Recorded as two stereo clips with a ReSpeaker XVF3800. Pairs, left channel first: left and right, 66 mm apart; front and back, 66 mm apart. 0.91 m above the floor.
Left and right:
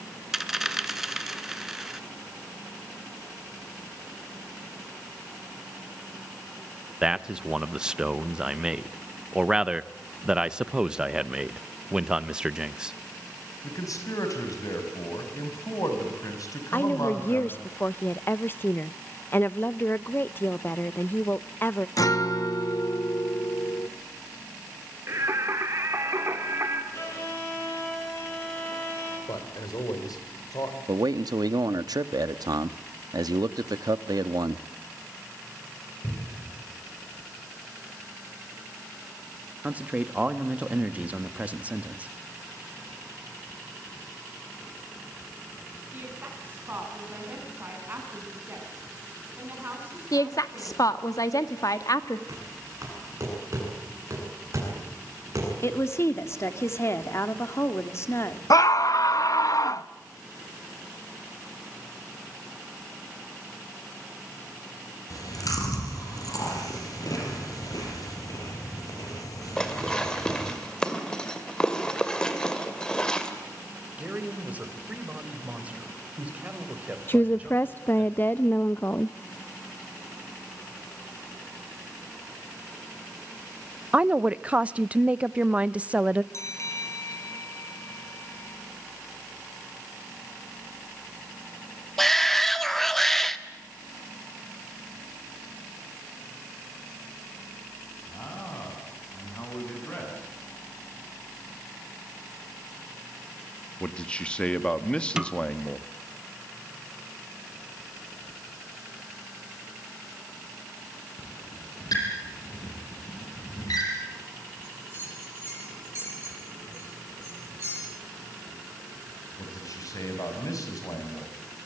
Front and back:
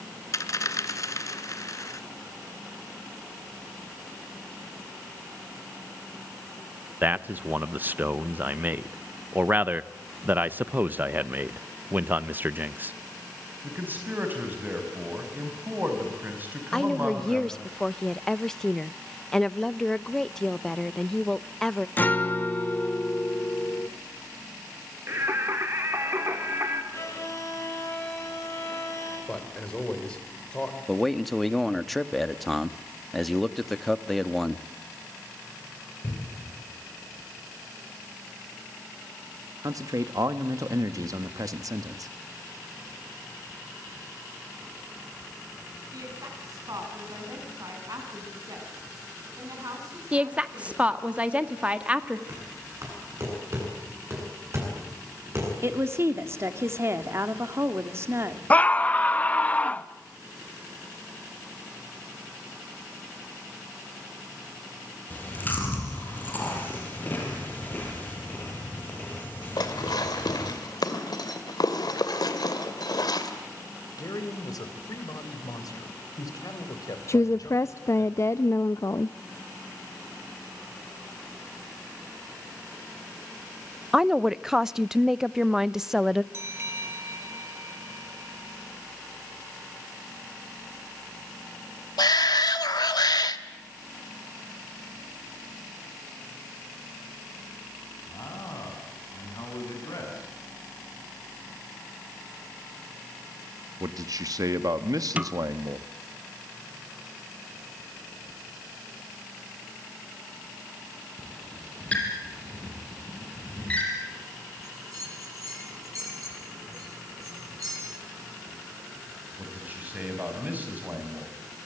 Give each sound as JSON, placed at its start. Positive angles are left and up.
{"t": 0.3, "sound": "a dropped coin", "azimuth_deg": -10, "distance_m": 1.3}
{"t": 7.0, "sound": "a man speaking", "azimuth_deg": -160, "distance_m": 0.6}
{"t": 13.6, "sound": "a man speaking", "azimuth_deg": 120, "distance_m": 5.0}
{"t": 16.7, "sound": "a woman speaking", "azimuth_deg": 80, "distance_m": 0.5}
{"t": 22.0, "sound": "a guitar", "azimuth_deg": 65, "distance_m": 1.4}
{"t": 25.1, "sound": "singing", "azimuth_deg": -130, "distance_m": 3.0}
{"t": 26.9, "sound": "a violin", "azimuth_deg": 45, "distance_m": 9.5}
{"t": 29.3, "sound": "a man speaking", "azimuth_deg": 75, "distance_m": 4.0}
{"t": 30.9, "sound": "a man speaking", "azimuth_deg": -90, "distance_m": 1.1}
{"t": 36.0, "sound": "a cupboard door", "azimuth_deg": 35, "distance_m": 4.0}
{"t": 39.6, "sound": "a man speaking", "azimuth_deg": -155, "distance_m": 1.3}
{"t": 45.9, "sound": "a woman speaking", "azimuth_deg": -150, "distance_m": 8.0}
{"t": 50.1, "sound": "a woman speaking", "azimuth_deg": 110, "distance_m": 1.5}
{"t": 52.3, "sound": "knocking", "azimuth_deg": -130, "distance_m": 9.0}
{"t": 55.6, "sound": "a woman speaking", "azimuth_deg": 135, "distance_m": 1.8}
{"t": 58.5, "sound": "a scream", "azimuth_deg": 65, "distance_m": 0.7}
{"t": 65.1, "sound": "chewing", "azimuth_deg": 65, "distance_m": 7.0}
{"t": 69.6, "sound": "dishes clattering", "azimuth_deg": 10, "distance_m": 2.5}
{"t": 74.0, "sound": "a man speaking", "azimuth_deg": -25, "distance_m": 4.0}
{"t": 77.1, "sound": "a woman speaking", "azimuth_deg": 35, "distance_m": 0.5}
{"t": 83.9, "sound": "a woman speaking", "azimuth_deg": -115, "distance_m": 0.5}
{"t": 86.3, "sound": "a bell", "azimuth_deg": 130, "distance_m": 1.5}
{"t": 92.0, "sound": "a shout", "azimuth_deg": 5, "distance_m": 1.7}
{"t": 98.1, "sound": "a man speaking", "azimuth_deg": 35, "distance_m": 9.5}
{"t": 103.8, "sound": "a man speaking", "azimuth_deg": 160, "distance_m": 1.2}
{"t": 105.2, "sound": "a snare drum", "azimuth_deg": -155, "distance_m": 0.6}
{"t": 111.2, "sound": "a squeak", "azimuth_deg": 70, "distance_m": 7.5}
{"t": 114.6, "sound": "a bell", "azimuth_deg": -145, "distance_m": 10.0}
{"t": 119.4, "sound": "a man speaking", "azimuth_deg": 115, "distance_m": 6.5}